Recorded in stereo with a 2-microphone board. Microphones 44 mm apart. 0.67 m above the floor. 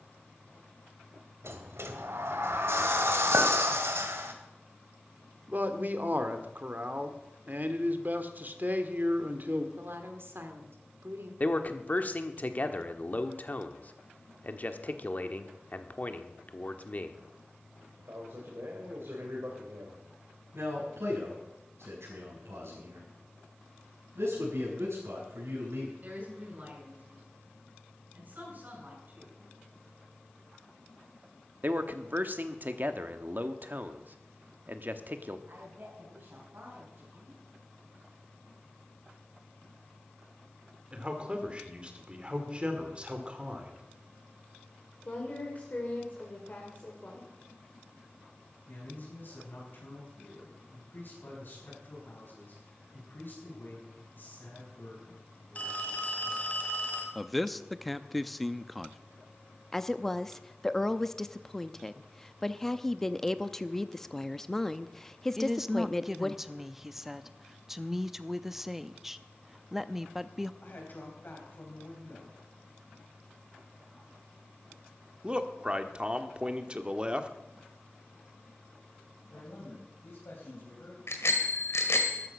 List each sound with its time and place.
1.4 s a sliding door: 80° right, 1.7 m
3.3 s a clink: 85° right, 2.5 m
5.5 s a man speaking: 45° right (ahead or behind), 1.4 m
9.8 s a woman speaking: 60° right (ahead or behind), 2 m
11.4 s a man speaking: 40° left (ahead or behind), 1.2 m
18.0 s a man speaking: 75° right (ahead or behind), 3 m
20.5 s a man speaking: 75° right (ahead or behind), 6 m
26.0 s a woman speaking: 45° right (ahead or behind), 7.5 m
31.6 s a man speaking: 50° right (ahead or behind), 1.1 m
35.5 s a woman speaking: 55° right (ahead or behind), 4.5 m
40.9 s a man speaking: 25° right (ahead or behind), 2 m
45.0 s a woman speaking: 40° left (ahead or behind), 3 m
48.7 s a man speaking: 50° left (ahead or behind), 6 m
55.5 s a phone ringing: 35° left (ahead or behind), 2.5 m
57.1 s a man speaking: centre (ahead or behind), 0.5 m
59.7 s a woman speaking: 10° left (ahead or behind), 0.6 m
65.4 s a woman speaking: 10° right (ahead or behind), 0.6 m
70.6 s a woman speaking: 50° left (ahead or behind), 4.5 m
75.2 s a man speaking: 25° right (ahead or behind), 1.2 m
79.3 s a man speaking: 60° left (ahead or behind), 4 m
81.1 s a bicycle bell: 80° left, 2 m